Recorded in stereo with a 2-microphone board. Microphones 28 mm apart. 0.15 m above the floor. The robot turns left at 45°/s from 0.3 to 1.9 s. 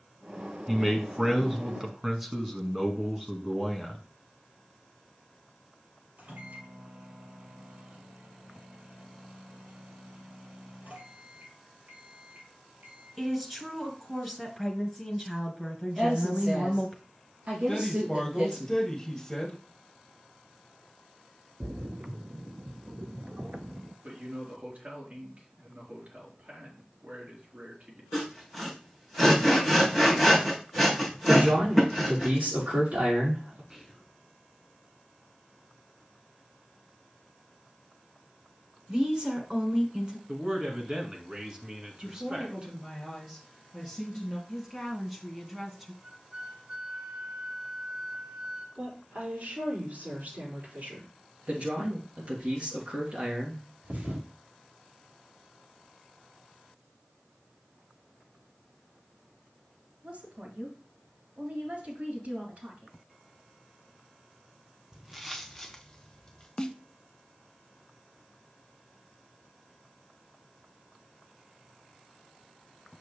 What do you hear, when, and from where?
0.7 s a man speaking: 20° right (ahead or behind), 1.3 m; by 4.0 s 15° right (ahead or behind), 1.3 m
6.2 s a microwave: 70° right (ahead or behind), 3 m
13.2 s a woman speaking: 10° right (ahead or behind), 1.3 m
16.0 s a woman speaking: 45° right (ahead or behind), 3 m
17.7 s a man speaking: 20° left (ahead or behind), 3.5 m
21.6 s a splash: 55° right (ahead or behind), 0.7 m
24.0 s a man speaking: 55° right (ahead or behind), 3 m
28.1 s sawing: 10° right (ahead or behind), 4.5 m
31.3 s a man speaking: 70° right (ahead or behind), 5 m
33.7 s whispering: 20° right (ahead or behind), 1.4 m
38.9 s a woman speaking: 30° right (ahead or behind), 1.7 m
40.3 s a man speaking: 30° right (ahead or behind), 1.4 m
42.0 s a woman speaking: 15° right (ahead or behind), 3.5 m
44.5 s a woman speaking: 5° right (ahead or behind), 1.5 m
46.0 s a flute: 35° right (ahead or behind), 2 m
48.8 s a woman speaking: 65° right (ahead or behind), 4.5 m
51.5 s a man speaking: 50° right (ahead or behind), 2.5 m
53.8 s a thud: 85° right, 2 m
60.0 s a woman speaking: 60° right (ahead or behind), 3 m
64.9 s footsteps: 25° right (ahead or behind), 0.6 m; by 66.5 s 25° left (ahead or behind), 2.5 m
66.6 s a snare drum: 25° left (ahead or behind), 0.7 m